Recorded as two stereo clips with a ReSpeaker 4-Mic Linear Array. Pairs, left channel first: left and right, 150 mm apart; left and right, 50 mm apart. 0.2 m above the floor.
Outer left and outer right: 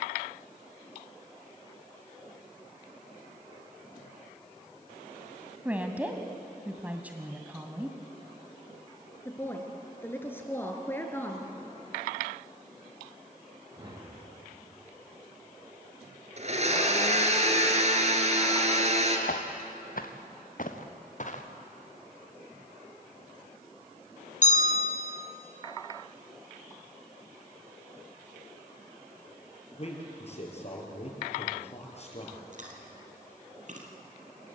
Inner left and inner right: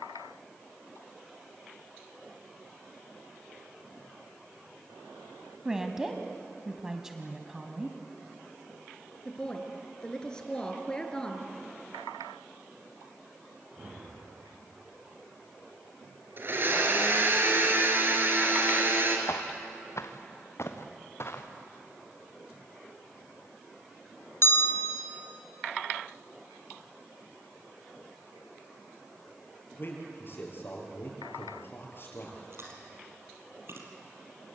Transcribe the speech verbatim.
Granted, replied Julia calmly. The boy, the little squaw, where gone? Wait, he said solemnly, when the clock struck.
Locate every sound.
5.7 s a woman speaking: 10° right (ahead or behind), 1.2 m
9.2 s a woman speaking: 15° left (ahead or behind), 3 m
13.7 s a whoosh: 30° right (ahead or behind), 5 m
16.4 s a blender: 45° right (ahead or behind), 2.5 m
19.3 s footsteps: 75° left (ahead or behind), 1.8 m; by 21.5 s 55° left (ahead or behind), 2.5 m
24.4 s a bell: 55° left (ahead or behind), 2.5 m
29.8 s a man speaking: 45° left (ahead or behind), 5 m
32.5 s chewing: 55° right (ahead or behind), 2.5 m